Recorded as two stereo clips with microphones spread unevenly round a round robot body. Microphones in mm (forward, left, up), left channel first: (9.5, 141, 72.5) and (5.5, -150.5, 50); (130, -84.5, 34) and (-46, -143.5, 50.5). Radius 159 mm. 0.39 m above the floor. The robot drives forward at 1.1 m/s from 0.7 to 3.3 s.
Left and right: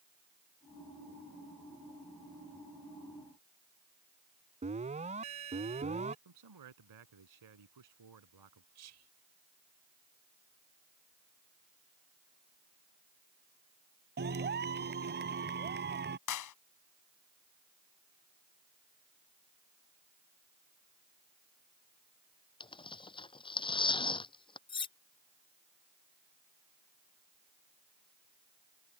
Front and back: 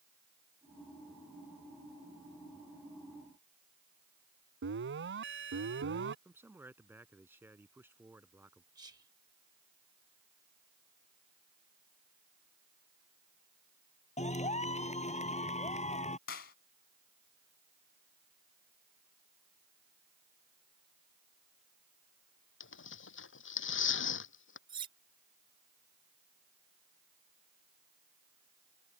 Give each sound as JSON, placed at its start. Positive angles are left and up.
{"t": 4.6, "sound": "an alarm", "azimuth_deg": -160}
{"t": 6.2, "sound": "a man speaking", "azimuth_deg": -85}
{"t": 8.8, "sound": "whispering", "azimuth_deg": -90}
{"t": 14.2, "sound": "a clap", "azimuth_deg": -35}
{"t": 16.3, "sound": "a clap", "azimuth_deg": 65}
{"t": 22.6, "sound": "tearing paper", "azimuth_deg": 15}
{"t": 24.7, "sound": "cutlery clinking", "azimuth_deg": 155}